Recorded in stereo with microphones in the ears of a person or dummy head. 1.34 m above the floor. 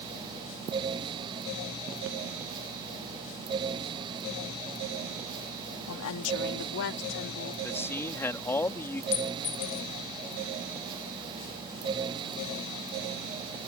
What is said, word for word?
On entering the Grand Temple, the scene had all the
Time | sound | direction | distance
5.9 | a woman speaking | 80° left | ?
7.6 | a man speaking | 20° left (ahead or behind) | ?
9.1 | a clink | 45° left (ahead or behind) | ?